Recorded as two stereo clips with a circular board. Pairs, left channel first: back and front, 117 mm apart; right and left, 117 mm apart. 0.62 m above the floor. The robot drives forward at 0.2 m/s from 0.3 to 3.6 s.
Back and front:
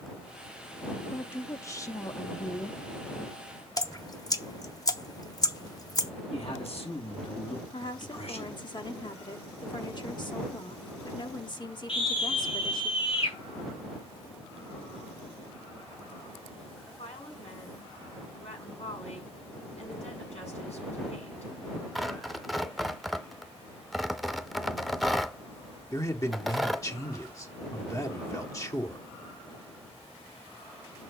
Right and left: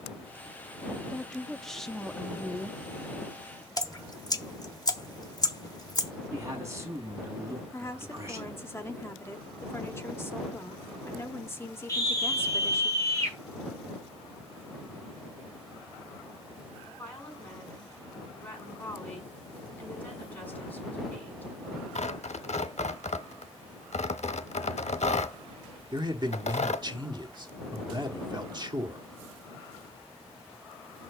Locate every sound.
1.0 s a woman speaking: 165° right, 0.9 m; by 2.8 s 175° right, 1.0 m
3.8 s dripping: 135° right, 0.8 m
6.3 s a man speaking: 155° left, 4 m
7.7 s a woman speaking: 150° right, 1.1 m
11.9 s a scream: 150° right, 3 m
16.9 s a woman speaking: 165° right, 7 m
21.9 s tearing paper: 90° right, 0.6 m
25.9 s a man speaking: 125° left, 1.5 m